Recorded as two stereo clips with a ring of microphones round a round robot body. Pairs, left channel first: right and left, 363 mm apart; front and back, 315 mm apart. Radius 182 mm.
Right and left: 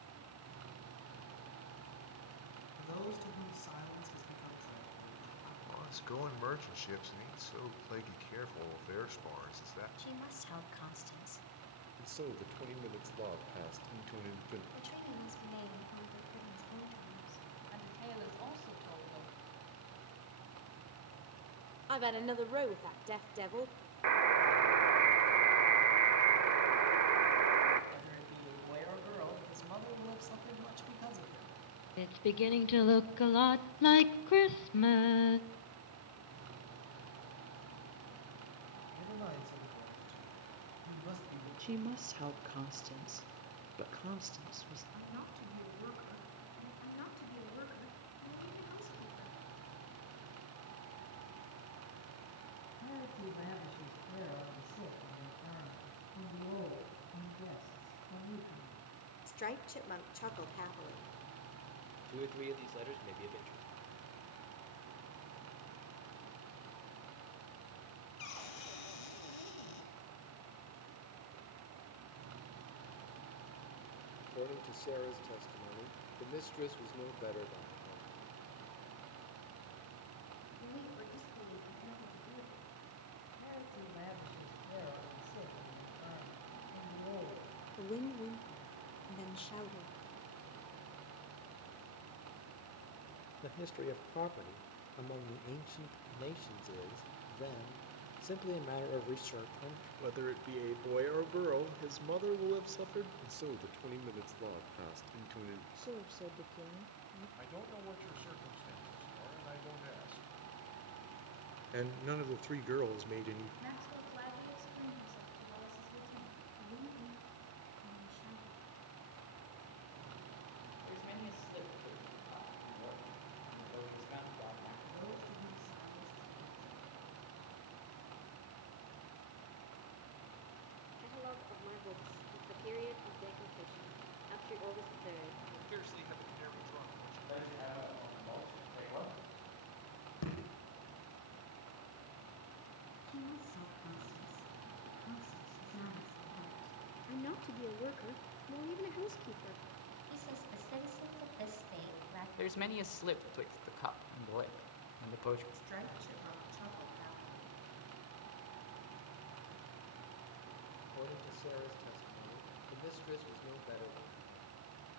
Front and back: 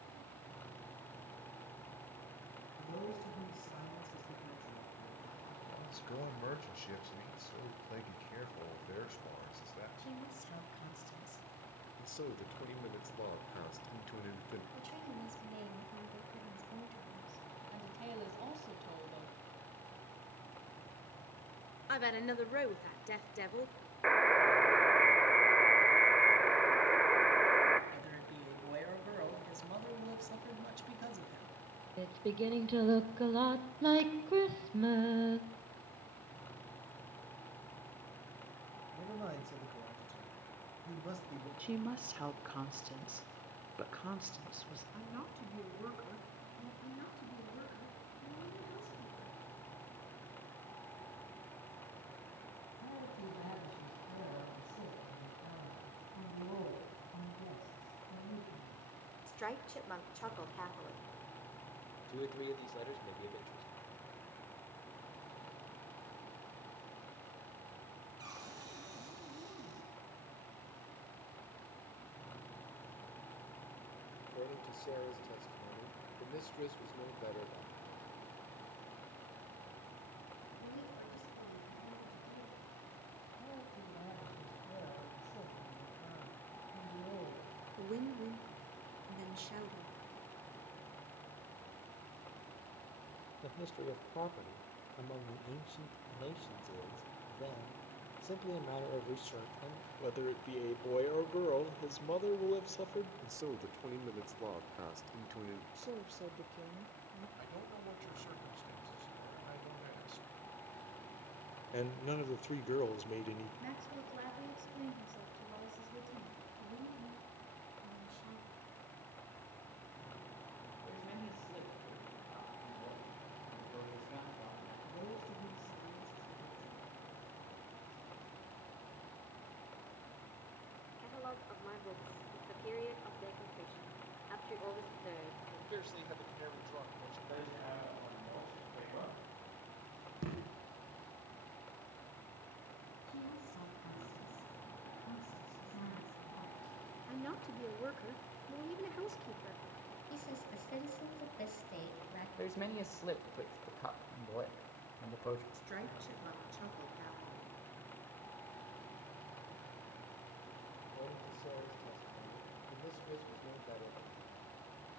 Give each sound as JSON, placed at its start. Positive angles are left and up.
{"t": 2.8, "sound": "a man speaking", "azimuth_deg": -65, "distance_m": 4.0}
{"t": 5.6, "sound": "a man speaking", "azimuth_deg": -60, "distance_m": 1.2}
{"t": 10.0, "sound": "a woman speaking", "azimuth_deg": -65, "distance_m": 1.4}
{"t": 12.0, "sound": "a man speaking", "azimuth_deg": 35, "distance_m": 1.5}
{"t": 14.7, "sound": "a woman speaking", "azimuth_deg": -115, "distance_m": 2.5}
{"t": 17.7, "sound": "a woman speaking", "azimuth_deg": 110, "distance_m": 2.5}
{"t": 21.9, "sound": "a woman speaking", "azimuth_deg": 25, "distance_m": 0.9}
{"t": 24.0, "sound": "a buzzer", "azimuth_deg": 90, "distance_m": 1.8}
{"t": 27.9, "sound": "a man speaking", "azimuth_deg": 125, "distance_m": 3.0}
{"t": 32.0, "sound": "singing", "azimuth_deg": -105, "distance_m": 0.8}
{"t": 38.9, "sound": "a man speaking", "azimuth_deg": 100, "distance_m": 1.9}
{"t": 41.6, "sound": "a woman speaking", "azimuth_deg": 105, "distance_m": 0.8}
{"t": 44.9, "sound": "a woman speaking", "azimuth_deg": 95, "distance_m": 4.0}
{"t": 46.8, "sound": "a woman speaking", "azimuth_deg": -65, "distance_m": 4.0}
{"t": 52.8, "sound": "a man speaking", "azimuth_deg": -35, "distance_m": 3.0}
{"t": 59.3, "sound": "a woman speaking", "azimuth_deg": -80, "distance_m": 1.4}
{"t": 62.1, "sound": "a man speaking", "azimuth_deg": 55, "distance_m": 1.4}
{"t": 68.2, "sound": "a cupboard door", "azimuth_deg": -100, "distance_m": 3.0}
{"t": 74.2, "sound": "a man speaking", "azimuth_deg": -40, "distance_m": 1.0}
{"t": 80.5, "sound": "a woman speaking", "azimuth_deg": -35, "distance_m": 7.0}
{"t": 83.4, "sound": "a man speaking", "azimuth_deg": -80, "distance_m": 2.5}
{"t": 87.8, "sound": "a woman speaking", "azimuth_deg": -150, "distance_m": 1.1}
{"t": 93.4, "sound": "a man speaking", "azimuth_deg": -55, "distance_m": 1.0}
{"t": 100.0, "sound": "a man speaking", "azimuth_deg": 55, "distance_m": 0.9}
{"t": 103.2, "sound": "a man speaking", "azimuth_deg": 110, "distance_m": 0.9}
{"t": 105.8, "sound": "a woman speaking", "azimuth_deg": 150, "distance_m": 0.8}
{"t": 107.4, "sound": "a man speaking", "azimuth_deg": 175, "distance_m": 2.5}
{"t": 111.7, "sound": "a man speaking", "azimuth_deg": 55, "distance_m": 0.9}
{"t": 113.6, "sound": "a woman speaking", "azimuth_deg": 115, "distance_m": 7.0}
{"t": 116.6, "sound": "a woman speaking", "azimuth_deg": 150, "distance_m": 6.0}
{"t": 120.8, "sound": "a man speaking", "azimuth_deg": -85, "distance_m": 7.5}
{"t": 124.8, "sound": "a man speaking", "azimuth_deg": 60, "distance_m": 4.0}
{"t": 131.0, "sound": "a woman speaking", "azimuth_deg": 75, "distance_m": 1.3}
{"t": 135.7, "sound": "a man speaking", "azimuth_deg": 110, "distance_m": 1.7}
{"t": 137.3, "sound": "hammering", "azimuth_deg": -115, "distance_m": 9.5}
{"t": 143.1, "sound": "a woman speaking", "azimuth_deg": -30, "distance_m": 3.5}
{"t": 147.1, "sound": "a woman speaking", "azimuth_deg": -95, "distance_m": 1.0}
{"t": 150.1, "sound": "a woman speaking", "azimuth_deg": 65, "distance_m": 3.0}
{"t": 152.4, "sound": "a man speaking", "azimuth_deg": -80, "distance_m": 1.2}
{"t": 155.5, "sound": "a woman speaking", "azimuth_deg": 120, "distance_m": 6.0}
{"t": 160.8, "sound": "a man speaking", "azimuth_deg": -60, "distance_m": 1.6}